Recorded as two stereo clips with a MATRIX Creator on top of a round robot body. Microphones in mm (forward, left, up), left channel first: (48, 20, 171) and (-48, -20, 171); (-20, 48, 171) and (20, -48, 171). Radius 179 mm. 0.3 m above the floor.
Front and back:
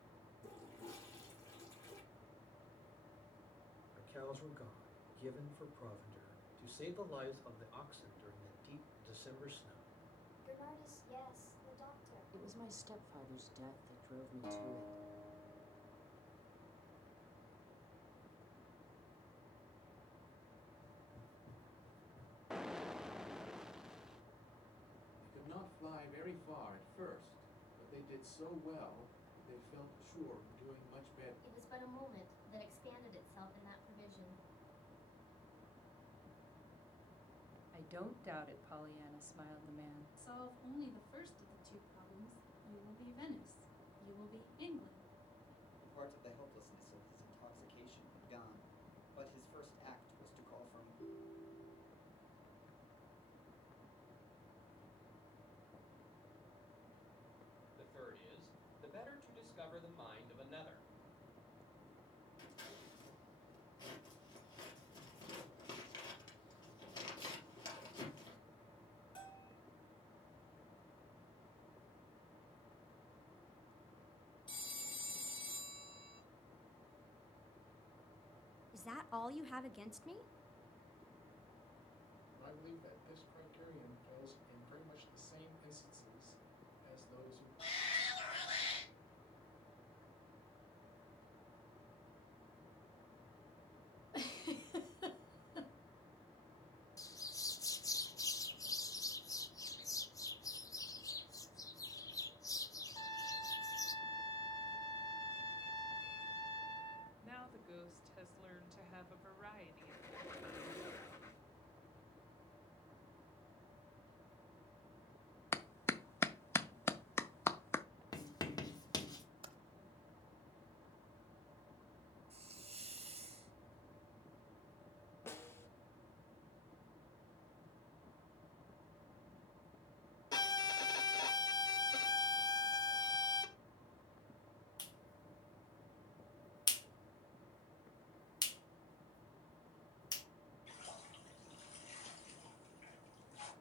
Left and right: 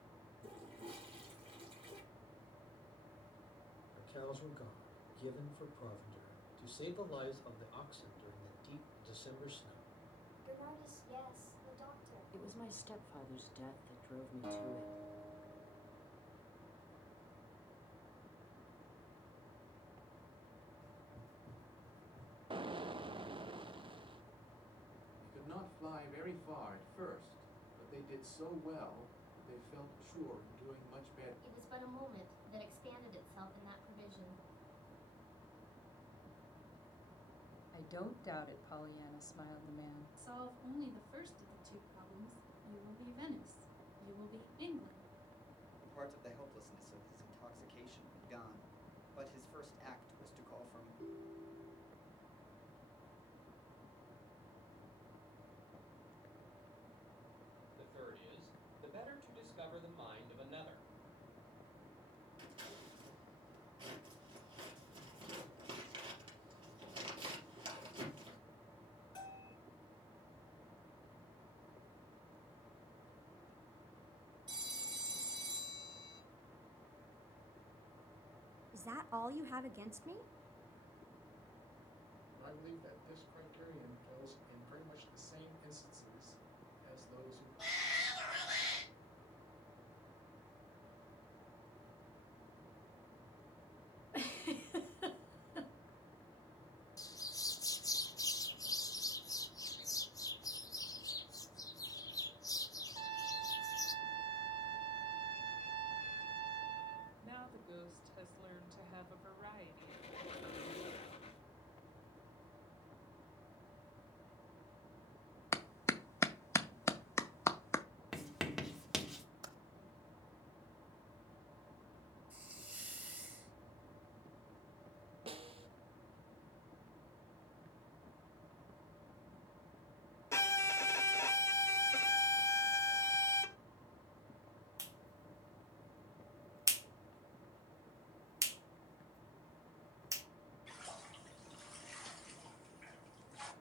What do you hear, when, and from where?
0.4 s a toilet flushing: 35° right, 3.5 m
4.0 s a man speaking: 90° left, 2 m
10.4 s a woman speaking: 35° right, 3.5 m
12.3 s a woman speaking: 170° left, 1.0 m
14.4 s a guitar: 35° right, 3.5 m
20.8 s footsteps: 5° right, 4 m; by 22.3 s 35° right, 2.5 m
22.5 s an explosion: 75° right, 0.6 m
25.2 s a man speaking: 30° left, 4 m
31.4 s a woman speaking: 35° right, 4 m
37.7 s a woman speaking: 140° left, 1.2 m
40.2 s a woman speaking: 25° right, 2.5 m
45.8 s a man speaking: 25° left, 2.5 m
51.0 s a ringtone: 10° left, 3.5 m
57.8 s a man speaking: 55° right, 2.5 m
62.4 s scissors: 25° right, 3.5 m
69.2 s a bell: 65° left, 2.5 m
74.5 s a phone ringing: 20° right, 3.5 m
78.7 s a woman speaking: 75° right, 1.0 m
82.4 s a man speaking: 20° right, 3.5 m
87.6 s a shout: 20° left, 2.5 m
94.1 s a giggle: 50° left, 1.9 m
97.0 s a bird: 70° left, 0.8 m
103.0 s a trumpet: 30° right, 1.8 m
107.2 s a woman speaking: 75° right, 1.7 m
109.8 s a squeak: 90° left, 0.6 m
115.5 s a clap: 70° left, 0.8 m
118.1 s writing: 15° left, 1.7 m
119.4 s typing on a keyboard: 120° right, 0.7 m
122.3 s a hiss: 145° right, 1.0 m
125.3 s a snare drum: 45° right, 0.8 m
130.3 s a violin: 55° left, 0.5 m
134.8 s a clap: 15° right, 1.5 m
140.7 s a splash: 25° left, 1.2 m